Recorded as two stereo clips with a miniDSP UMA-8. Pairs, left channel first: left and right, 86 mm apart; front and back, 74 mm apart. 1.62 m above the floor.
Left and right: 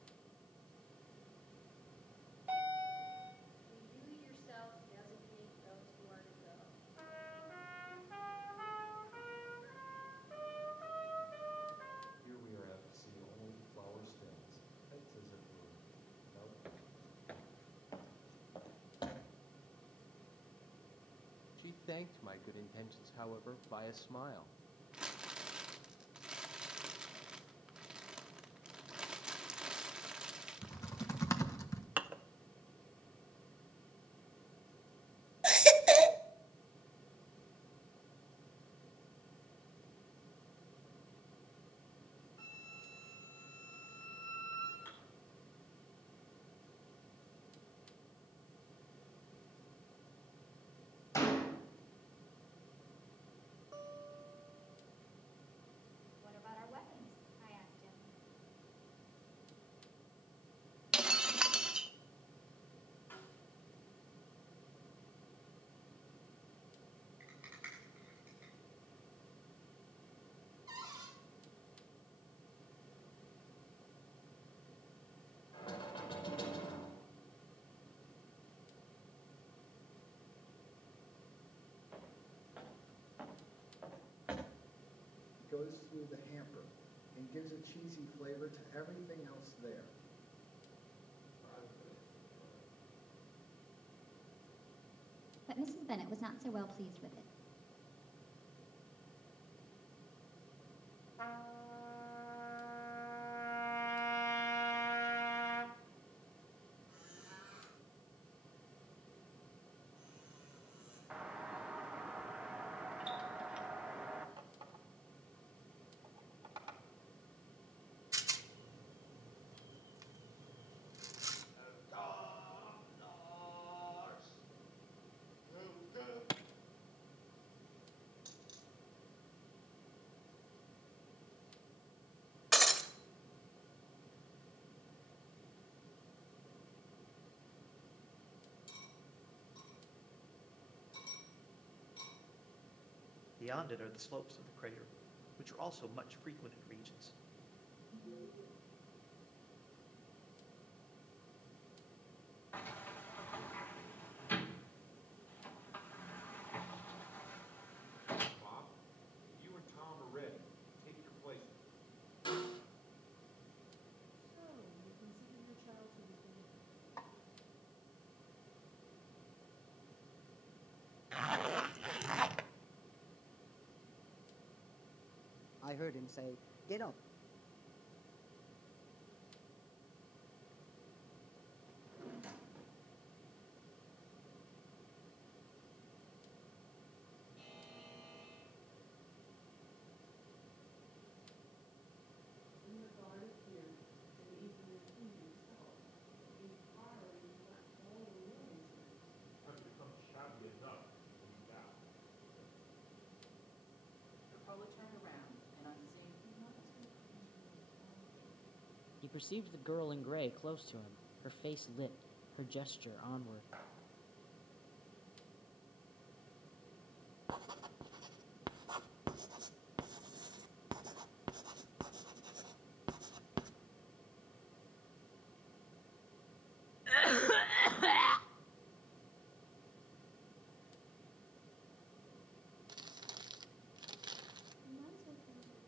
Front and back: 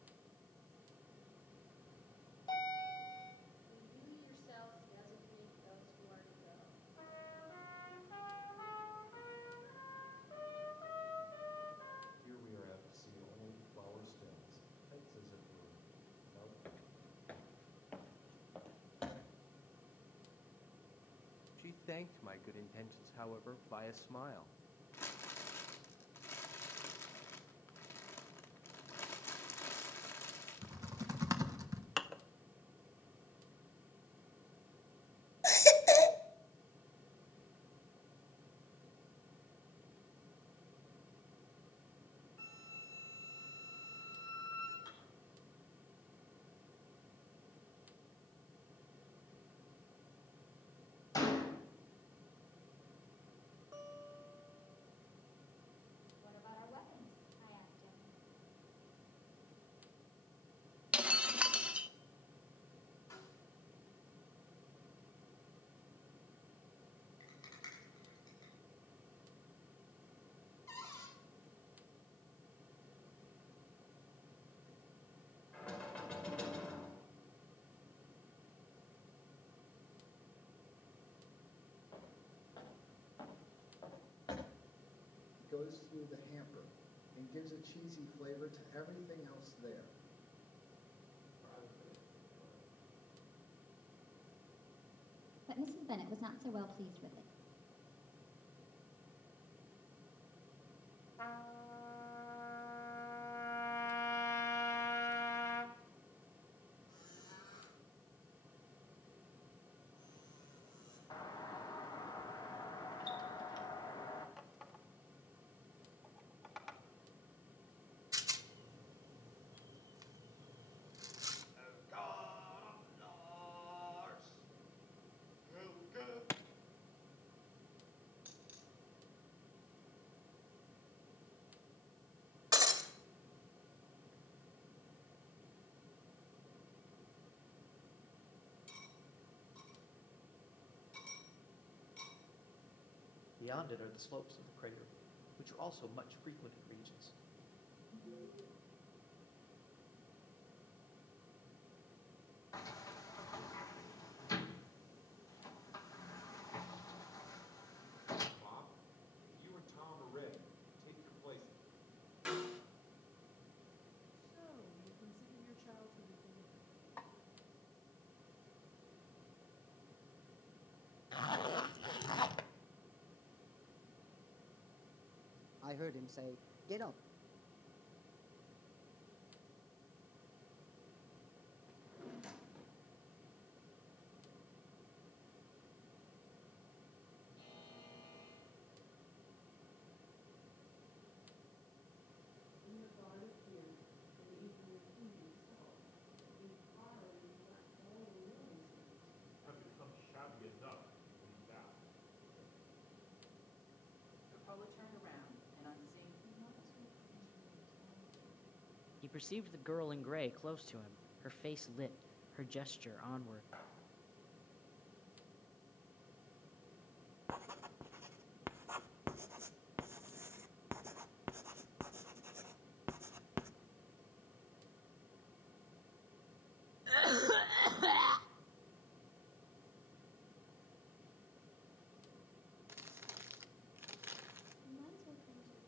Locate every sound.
1.9 s a bell: 20° right, 10 m
3.7 s a woman speaking: 15° left, 5 m
7.0 s a trumpet: straight ahead, 4.5 m
12.2 s a man speaking: 40° left, 6 m
16.6 s footsteps: 35° right, 1.7 m; by 19.2 s 80° left, 4 m
21.6 s a man speaking: 50° left, 0.8 m
24.9 s crumpling: 20° right, 1.3 m
30.6 s typing on a keyboard: 140° left, 1.3 m
32.0 s dishes clattering: 85° right, 0.6 m
35.4 s a baby crying: 15° right, 0.6 m
42.4 s a flute: 50° left, 8 m
44.9 s dishes clattering: 25° left, 10 m
51.1 s a door slam: 35° left, 5.5 m
53.7 s a guitar: 135° right, 3 m
56.2 s a woman speaking: 10° right, 4.5 m
60.9 s breaking glass: 150° right, 0.7 m
63.1 s a snare drum: 30° left, 1.7 m
67.2 s a rattle: 20° right, 8.5 m
70.7 s a cupboard door: 50° right, 5 m
75.5 s knocking: 75° left, 5.5 m
81.9 s footsteps: 15° right, 9 m; by 84.5 s 20° right, 10.5 m
85.4 s a man speaking: 35° left, 2.5 m
91.4 s a man speaking: 55° left, 6 m
95.5 s a woman speaking: 175° left, 1.8 m
101.2 s a trumpet: 40° left, 2 m
106.9 s a squeak: 15° right, 7.5 m
111.1 s a doorbell: 15° right, 2.5 m
114.4 s a running tap: 90° right, 2.0 m
118.1 s a rattle: 140° right, 0.9 m
121.6 s singing: 80° left, 4.5 m
126.3 s a clap: 55° left, 0.9 m
128.2 s a dropped coin: 115° right, 4 m
132.5 s breaking glass: straight behind, 2 m
138.7 s cutlery clinking: 75° left, 3.5 m
143.4 s a man speaking: 5° left, 1.6 m
147.9 s an alarm: 20° right, 8.5 m
152.5 s a sliding door: 25° left, 1.1 m
158.4 s a man speaking: 25° left, 4.5 m
162.2 s a snare drum: 100° left, 5.5 m
164.2 s a woman speaking: 80° right, 2.5 m
167.0 s a snare drum: 55° left, 1.4 m
171.1 s a zipper: 10° right, 0.6 m
175.6 s a man speaking: 145° left, 0.6 m
181.7 s a drawer: 125° right, 1.0 m
187.4 s a buzzer: 5° right, 8.5 m
192.6 s a woman speaking: 5° left, 5.5 m
199.4 s a man speaking: 60° left, 5.5 m
204.3 s a woman speaking: 45° left, 6 m
206.2 s a woman speaking: 30° left, 9.5 m
209.0 s a man speaking: 80° left, 0.6 m
213.5 s a gunshot: 45° right, 1.9 m
217.3 s writing: 120° right, 0.5 m
226.9 s a cough: 165° left, 0.6 m
232.7 s crumpling: 120° right, 0.6 m
234.6 s a woman speaking: 80° right, 3.5 m